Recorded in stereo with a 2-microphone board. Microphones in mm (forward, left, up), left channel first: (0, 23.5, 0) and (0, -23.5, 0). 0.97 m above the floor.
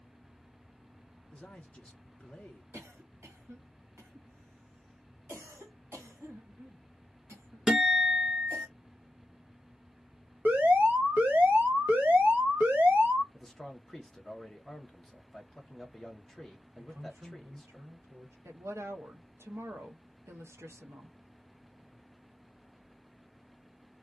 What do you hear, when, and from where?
1.3 s a man speaking: 20° left (ahead or behind), 0.8 m
2.7 s a cough: 65° right (ahead or behind), 1.4 m
7.7 s a guitar: 15° right (ahead or behind), 0.8 m
10.4 s an alarm: 35° right (ahead or behind), 1.0 m
13.3 s a man speaking: 10° left (ahead or behind), 0.7 m
16.8 s a man speaking: 65° right (ahead or behind), 1.2 m
18.4 s a woman speaking: 65° right (ahead or behind), 0.6 m